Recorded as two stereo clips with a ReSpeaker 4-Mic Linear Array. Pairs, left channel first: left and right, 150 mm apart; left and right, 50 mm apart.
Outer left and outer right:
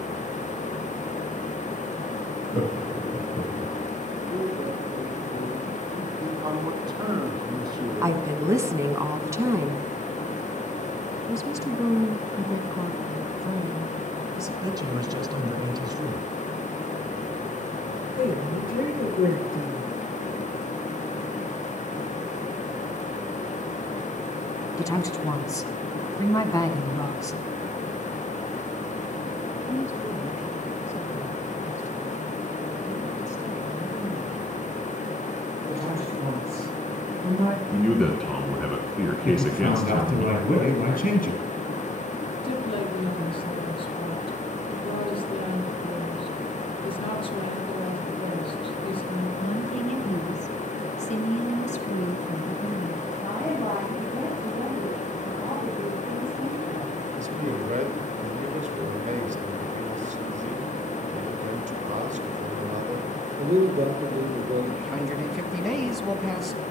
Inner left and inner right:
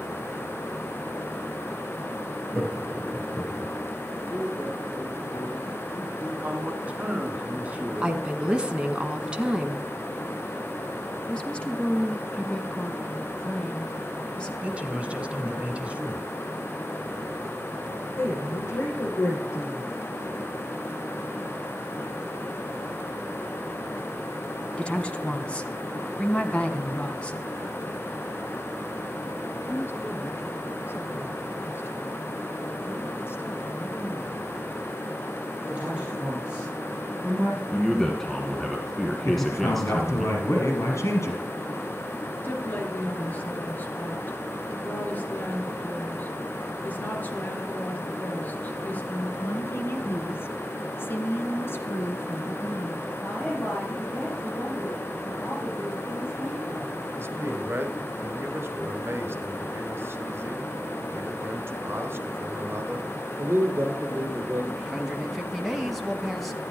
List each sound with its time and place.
2.5 s laughter: 15° left (ahead or behind), 6.5 m; by 3.8 s 20° left (ahead or behind), 6.5 m
4.2 s a man speaking: 50° left (ahead or behind), 6 m
6.4 s a man speaking: 30° right (ahead or behind), 1.9 m
8.0 s a woman speaking: 20° right (ahead or behind), 1.2 m
11.3 s a woman speaking: 20° left (ahead or behind), 1.4 m
14.6 s a man speaking: 25° right (ahead or behind), 1.8 m
18.2 s a woman speaking: 65° left (ahead or behind), 8 m
24.8 s a woman speaking: 20° left (ahead or behind), 1.7 m
29.7 s a woman speaking: 50° left (ahead or behind), 2.5 m
35.7 s a woman speaking: 20° right (ahead or behind), 4 m
37.7 s a man speaking: 5° left (ahead or behind), 1.9 m
39.2 s a man speaking: 65° left (ahead or behind), 5 m
42.4 s a woman speaking: 35° left (ahead or behind), 3 m
49.4 s a woman speaking: 50° left (ahead or behind), 2 m
53.0 s a woman speaking: 15° left (ahead or behind), 7 m
57.2 s a man speaking: 50° right (ahead or behind), 1.8 m
63.4 s a man speaking: 40° right (ahead or behind), 3 m
64.7 s a man speaking: centre (ahead or behind), 1.1 m